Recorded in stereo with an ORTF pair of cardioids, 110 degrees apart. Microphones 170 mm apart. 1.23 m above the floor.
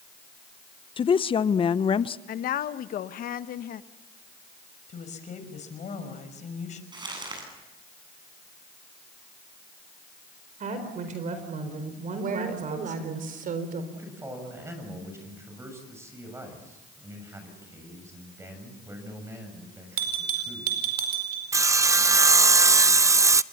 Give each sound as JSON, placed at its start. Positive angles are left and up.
{"t": 1.0, "sound": "a woman speaking", "azimuth_deg": 35, "distance_m": 0.8}
{"t": 2.3, "sound": "a woman speaking", "azimuth_deg": 60, "distance_m": 1.3}
{"t": 4.9, "sound": "a woman speaking", "azimuth_deg": 45, "distance_m": 5.5}
{"t": 6.9, "sound": "crumpling", "azimuth_deg": -25, "distance_m": 9.0}
{"t": 10.6, "sound": "a woman speaking", "azimuth_deg": -45, "distance_m": 4.5}
{"t": 12.2, "sound": "a woman speaking", "azimuth_deg": -55, "distance_m": 5.0}
{"t": 13.9, "sound": "a man speaking", "azimuth_deg": -15, "distance_m": 7.0}
{"t": 20.0, "sound": "a bell", "azimuth_deg": -60, "distance_m": 5.0}
{"t": 21.5, "sound": "sawing", "azimuth_deg": -20, "distance_m": 0.6}